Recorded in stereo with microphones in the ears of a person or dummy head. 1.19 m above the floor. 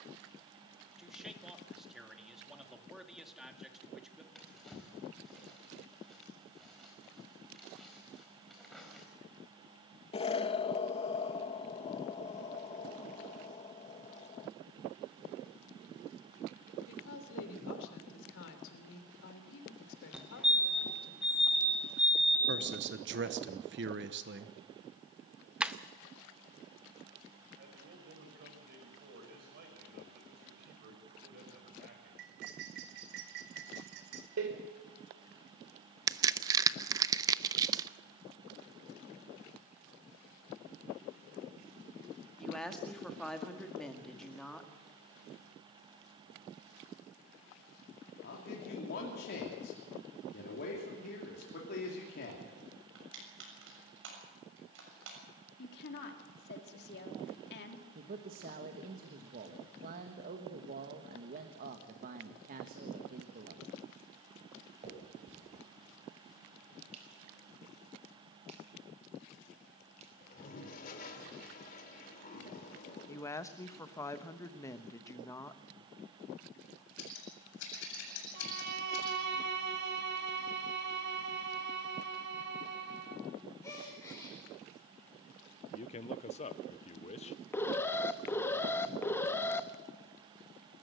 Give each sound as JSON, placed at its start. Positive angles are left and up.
{"t": 1.0, "sound": "a man speaking", "side_deg": -5, "distance_m": 2.5}
{"t": 4.3, "sound": "a drawer", "side_deg": 0, "distance_m": 4.0}
{"t": 10.1, "sound": "an explosion", "side_deg": 30, "distance_m": 0.7}
{"t": 16.9, "sound": "a woman speaking", "side_deg": 75, "distance_m": 3.0}
{"t": 20.1, "sound": "a fire alarm", "side_deg": -5, "distance_m": 2.5}
{"t": 22.5, "sound": "a man speaking", "side_deg": -55, "distance_m": 1.0}
{"t": 25.6, "sound": "breaking glass", "side_deg": -5, "distance_m": 0.6}
{"t": 27.6, "sound": "a man speaking", "side_deg": -50, "distance_m": 5.5}
{"t": 32.2, "sound": "cutlery clinking", "side_deg": -60, "distance_m": 2.0}
{"t": 34.4, "sound": "a door slam", "side_deg": -85, "distance_m": 3.0}
{"t": 36.1, "sound": "a crack", "side_deg": -25, "distance_m": 0.6}
{"t": 42.4, "sound": "a woman speaking", "side_deg": 0, "distance_m": 1.9}
{"t": 48.2, "sound": "a man speaking", "side_deg": 50, "distance_m": 3.0}
{"t": 53.0, "sound": "crushing", "side_deg": -75, "distance_m": 6.5}
{"t": 55.6, "sound": "a woman speaking", "side_deg": 60, "distance_m": 3.0}
{"t": 58.0, "sound": "a man speaking", "side_deg": -45, "distance_m": 1.4}
{"t": 64.8, "sound": "a finger snap", "side_deg": -40, "distance_m": 4.5}
{"t": 70.2, "sound": "a toilet flushing", "side_deg": 45, "distance_m": 2.5}
{"t": 73.1, "sound": "a woman speaking", "side_deg": 15, "distance_m": 1.0}
{"t": 77.0, "sound": "scissors", "side_deg": 75, "distance_m": 8.0}
{"t": 78.3, "sound": "a violin", "side_deg": -65, "distance_m": 3.5}
{"t": 83.6, "sound": "a gasp", "side_deg": 15, "distance_m": 5.0}
{"t": 85.7, "sound": "a man speaking", "side_deg": 30, "distance_m": 0.6}
{"t": 87.5, "sound": "an alarm", "side_deg": 10, "distance_m": 0.7}